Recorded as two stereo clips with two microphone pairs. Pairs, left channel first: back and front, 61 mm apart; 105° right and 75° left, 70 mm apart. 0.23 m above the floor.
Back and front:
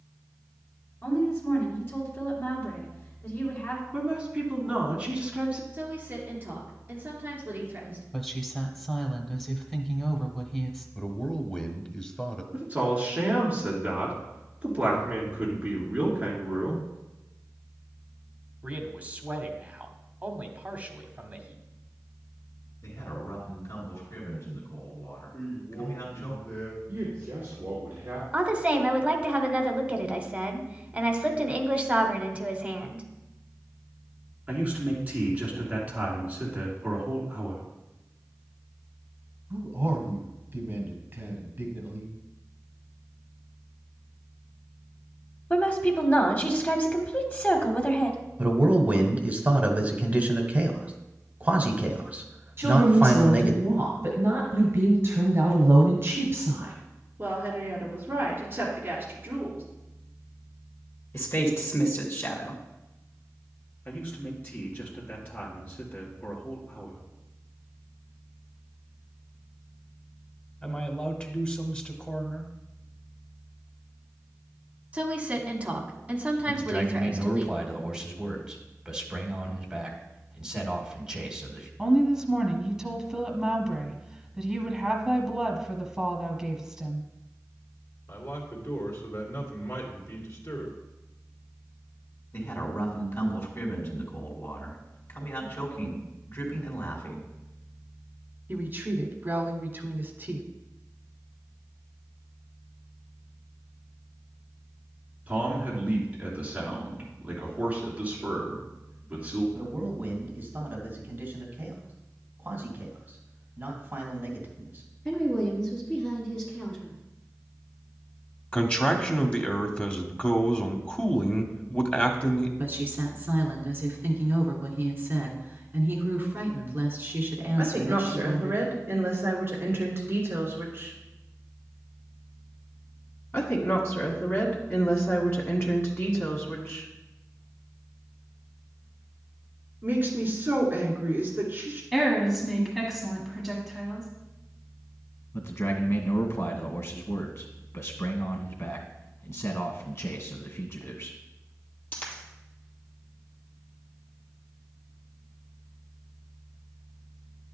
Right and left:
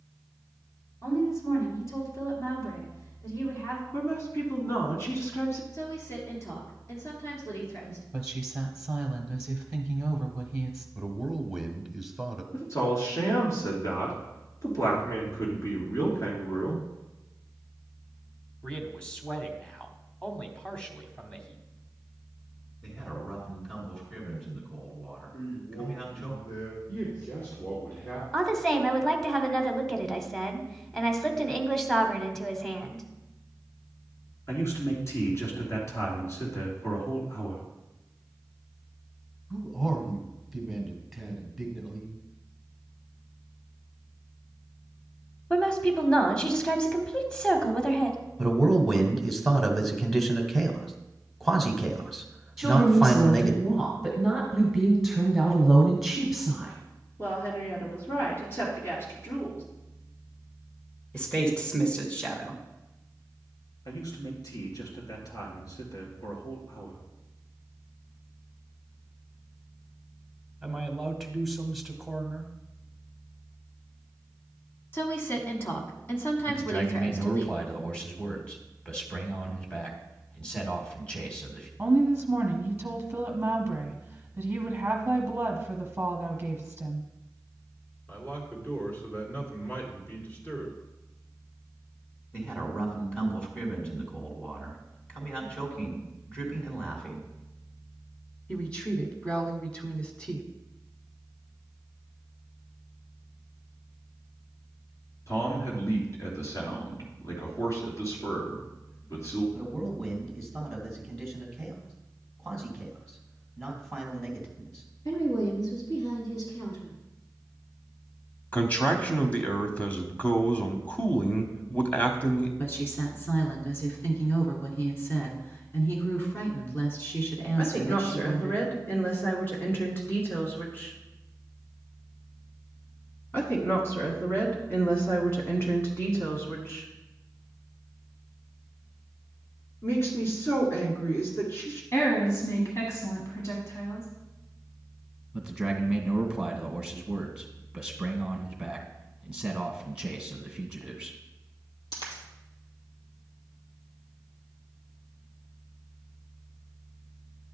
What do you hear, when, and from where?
1.0 s a woman speaking: 140° right, 4 m
3.9 s a woman speaking: 70° right, 2 m
5.7 s a woman speaking: 60° right, 3 m
8.1 s a woman speaking: 125° left, 1.0 m
10.9 s a man speaking: 145° left, 1.0 m
12.5 s a man speaking: 65° right, 3 m
18.6 s a man speaking: 40° right, 1.1 m
22.8 s a man speaking: 175° left, 2.5 m
25.3 s a man speaking: 120° right, 4 m
26.9 s a man speaking: 50° right, 3 m
28.3 s a woman speaking: 25° right, 1.0 m
34.5 s a man speaking: 65° right, 3 m
39.5 s a man speaking: 15° right, 1.4 m
45.5 s a woman speaking: 170° right, 1.0 m
48.4 s a man speaking: 20° right, 1.1 m
52.6 s a woman speaking: 10° right, 1.3 m
57.2 s a woman speaking: 55° right, 3.5 m
61.1 s a man speaking: 175° right, 2 m
63.9 s a man speaking: 125° right, 3 m
70.6 s a man speaking: 155° left, 1.0 m
74.9 s a woman speaking: 60° right, 1.4 m
76.5 s a man speaking: 60° right, 1.6 m
81.8 s a woman speaking: 70° left, 1.1 m
88.1 s a man speaking: 170° right, 2.5 m
92.3 s a man speaking: 175° right, 2.5 m
98.5 s a woman speaking: 40° right, 1.3 m
105.3 s a man speaking: 65° right, 3 m
109.5 s a man speaking: 20° right, 1.9 m
115.0 s a woman speaking: 110° right, 3.5 m
118.5 s a man speaking: 140° right, 1.0 m
122.6 s a woman speaking: 50° right, 2 m
127.6 s a woman speaking: 50° right, 3 m
133.3 s a woman speaking: 150° right, 1.8 m
139.8 s a woman speaking: 55° right, 2.5 m
141.9 s a woman speaking: 95° right, 1.5 m
145.3 s a man speaking: 155° left, 1.8 m
151.9 s a dropped coin: 125° right, 2.5 m